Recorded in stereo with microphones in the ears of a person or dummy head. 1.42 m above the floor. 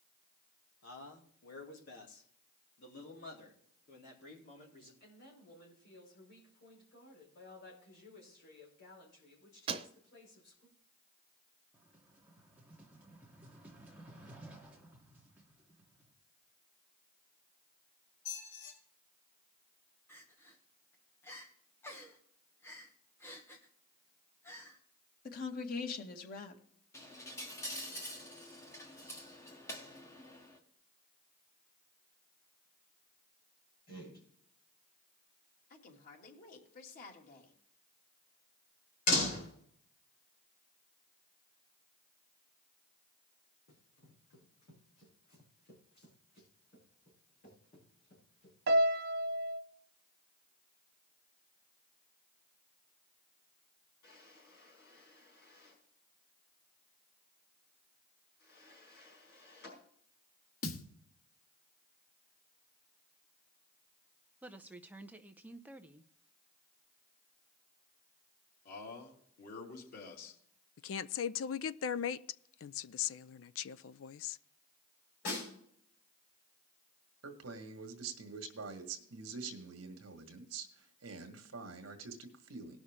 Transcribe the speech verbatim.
Ah, where was Bess, the little mother, who in that brief moment res- And then woman feels her weak point guarded by all that casuistry of gallantry which takes the place of scruple. The congregation is rapt. I can hardly wait for Saturday. Let us return to eighteen thirty. Ah, where was Bess? We can't say till we get there, mate, answered the sailor in a cheerful voice. Her playing was distinguished by its musicianly intelligence and fine artistic feeling.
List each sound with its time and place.
0.8 s a man speaking: 70° left (ahead or behind), 2 m; by 4.9 s 40° left (ahead or behind), 4.5 m
5.0 s a woman speaking: 50° left (ahead or behind), 5 m
9.7 s a pop: 25° right (ahead or behind), 0.9 m
11.7 s a rattle: 10° right (ahead or behind), 1.6 m
18.2 s a squeak: 70° left (ahead or behind), 3 m
20.1 s crying: 5° left (ahead or behind), 1.4 m
25.2 s a woman speaking: 60° left (ahead or behind), 1.9 m
26.9 s a dropped coin: 15° left (ahead or behind), 1.4 m
33.9 s a man speaking: 50° left (ahead or behind), 7.5 m
35.7 s a woman speaking: 60° left (ahead or behind), 2.5 m
39.1 s a door slam: 45° left (ahead or behind), 3.5 m
43.7 s running footsteps: 50° left (ahead or behind), 4.5 m; by 48.6 s 40° left (ahead or behind), 6.5 m
48.7 s a piano: 55° right (ahead or behind), 1.1 m
54.0 s a drawer: 55° left (ahead or behind), 5 m
60.6 s a thud: 50° left (ahead or behind), 1.6 m
64.4 s a woman speaking: 15° right (ahead or behind), 0.6 m
68.7 s a man speaking: 60° left (ahead or behind), 3.5 m
70.8 s a woman speaking: 70° left (ahead or behind), 0.6 m
75.2 s a snare drum: 60° left (ahead or behind), 8.5 m
77.2 s a man speaking: 80° right, 1.8 m